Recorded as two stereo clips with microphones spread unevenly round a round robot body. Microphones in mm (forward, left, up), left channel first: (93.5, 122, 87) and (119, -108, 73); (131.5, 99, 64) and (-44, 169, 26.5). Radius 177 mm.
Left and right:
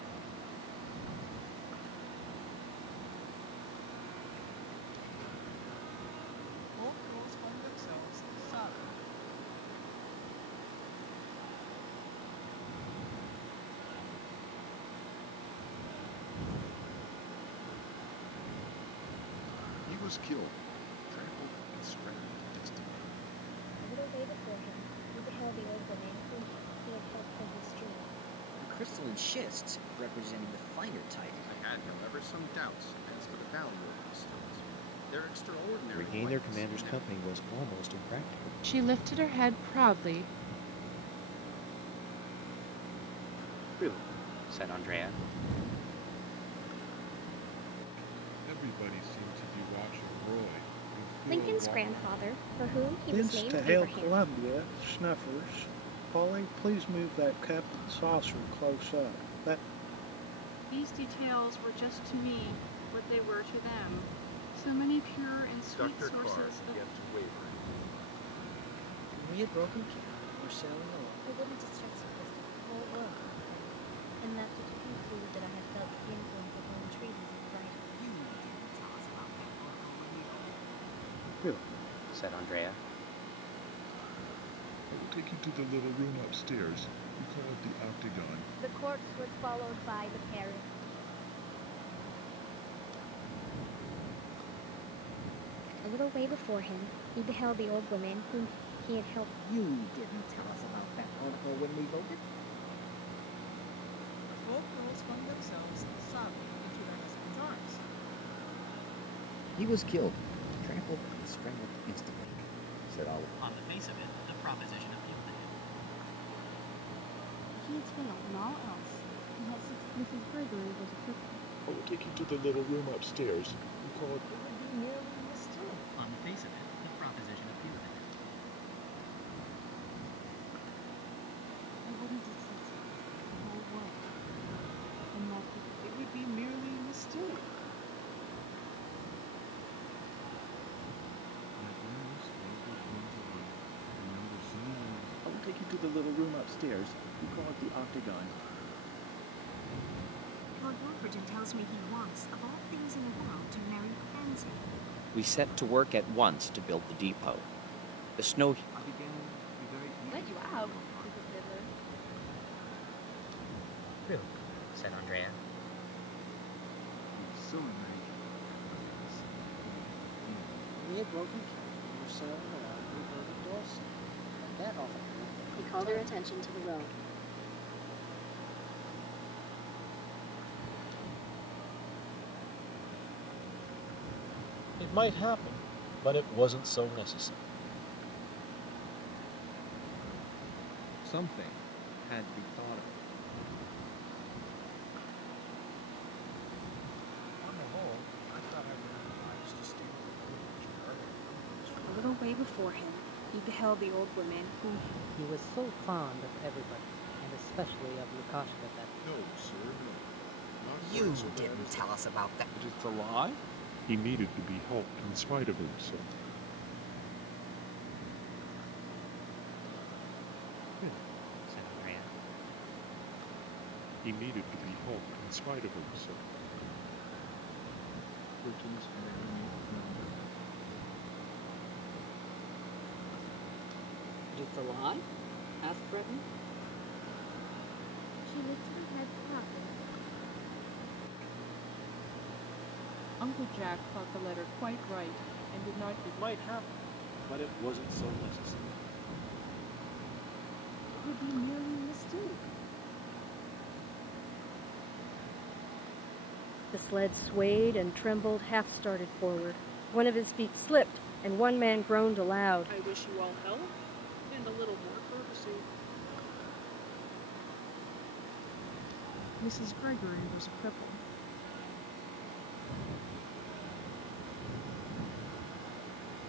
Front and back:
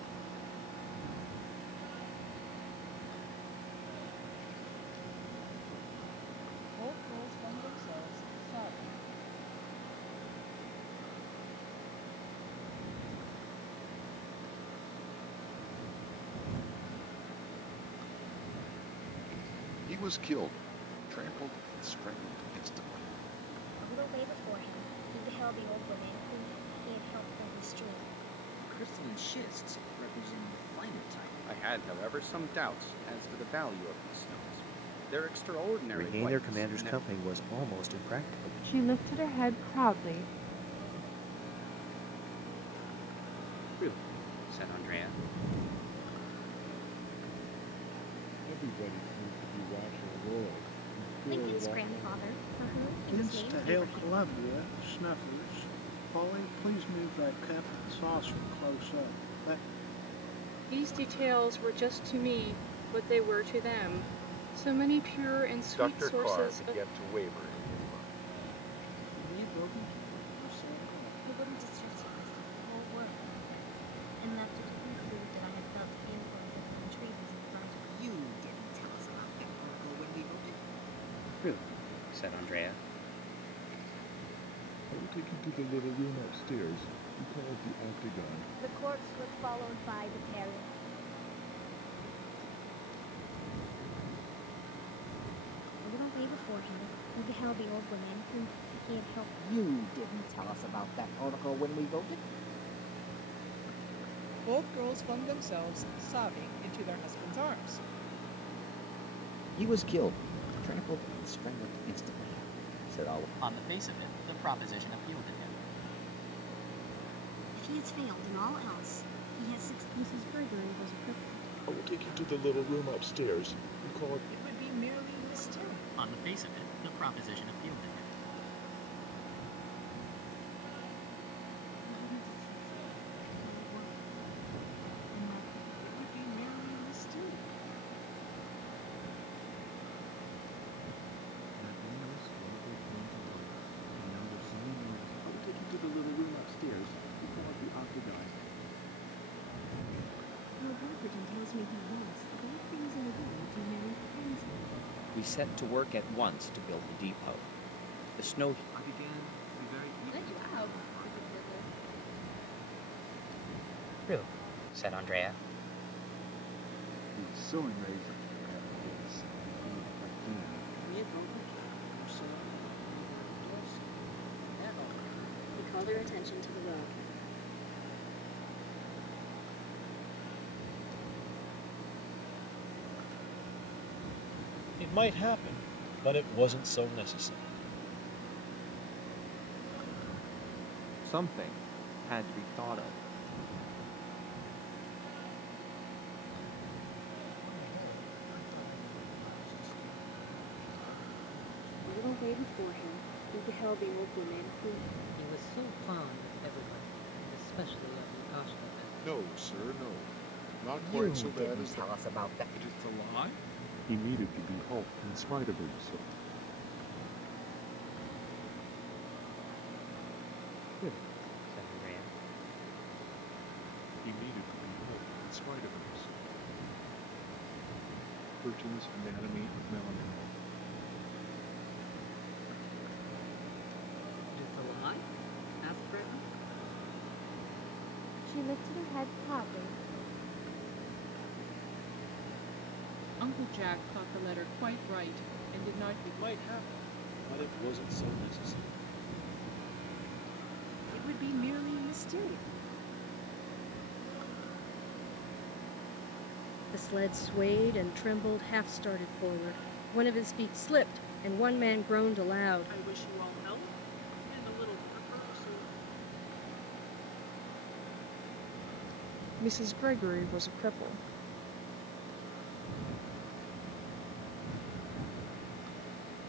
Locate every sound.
6.8 s a woman speaking: 125° right
19.9 s a man speaking: 75° left
23.8 s a woman speaking: 165° left
28.6 s a man speaking: 45° right
31.5 s a man speaking: 85° left
35.9 s a man speaking: 120° left
38.6 s a woman speaking: 110° right
43.8 s a man speaking: 5° left
48.5 s a man speaking: 90° right
51.3 s a woman speaking: 35° right
53.1 s a man speaking: 45° right
60.7 s a woman speaking: 130° left
65.8 s a man speaking: 75° left
69.2 s a man speaking: 65° right
71.2 s a woman speaking: 150° right
77.9 s a man speaking: 125° left
81.4 s a man speaking: 20° left
84.9 s a man speaking: 85° right
88.6 s a woman speaking: 155° right
95.8 s a woman speaking: 40° right
99.4 s a man speaking: 50° left
104.5 s a woman speaking: 125° left
109.6 s a man speaking: 40° left
113.4 s a man speaking: 85° left
117.5 s a woman speaking: 175° left
120.0 s a woman speaking: 170° right
121.7 s a man speaking: 35° left
124.3 s a woman speaking: 175° left
126.0 s a man speaking: 155° left
131.9 s a woman speaking: 20° right
135.8 s a woman speaking: 25° right
141.6 s a man speaking: 145° right
145.2 s a man speaking: 50° right
150.6 s a woman speaking: 90° right
155.1 s a man speaking: 55° right
158.7 s a man speaking: 165° right
160.1 s a woman speaking: 15° left
164.1 s a man speaking: 65° left
167.2 s a man speaking: 90° left
170.8 s a man speaking: 10° right
175.6 s a woman speaking: 10° left
184.8 s a man speaking: 25° left
191.1 s a man speaking: 100° left
197.4 s a man speaking: 60° right
201.9 s a woman speaking: 80° right
205.2 s a man speaking: 5° right
209.0 s a man speaking: 80° left
210.8 s a man speaking: 120° right
212.6 s a man speaking: 15° right
213.9 s a man speaking: 135° right
220.8 s a man speaking: 110° right
224.0 s a man speaking: 40° right
228.4 s a man speaking: 80° left
234.3 s a man speaking: 20° right
238.3 s a woman speaking: 60° left
243.2 s a woman speaking: 170° right
246.1 s a man speaking: 15° left
250.9 s a woman speaking: 175° left
256.7 s a woman speaking: 10° left
262.7 s a woman speaking: 35° right
269.4 s a woman speaking: 135° left